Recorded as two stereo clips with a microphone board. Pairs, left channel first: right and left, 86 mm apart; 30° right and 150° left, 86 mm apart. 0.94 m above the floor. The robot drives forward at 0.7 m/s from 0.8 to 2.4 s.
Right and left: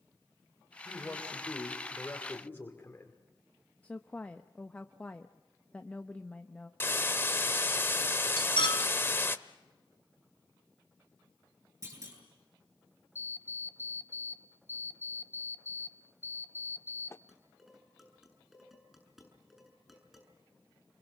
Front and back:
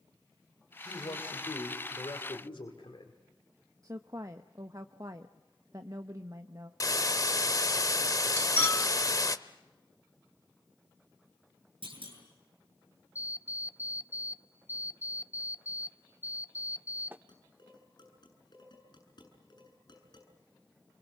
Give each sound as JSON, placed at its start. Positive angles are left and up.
{"t": 0.8, "sound": "a man speaking", "azimuth_deg": -20, "distance_m": 3.0}
{"t": 3.8, "sound": "a woman speaking", "azimuth_deg": -165, "distance_m": 0.8}
{"t": 6.8, "sound": "a hiss", "azimuth_deg": -45, "distance_m": 0.8}
{"t": 8.4, "sound": "cutlery clinking", "azimuth_deg": -100, "distance_m": 3.0}
{"t": 11.8, "sound": "a clunk", "azimuth_deg": 140, "distance_m": 8.0}
{"t": 13.2, "sound": "an alarm clock", "azimuth_deg": -145, "distance_m": 0.8}
{"t": 17.3, "sound": "dishes clattering", "azimuth_deg": 5, "distance_m": 8.0}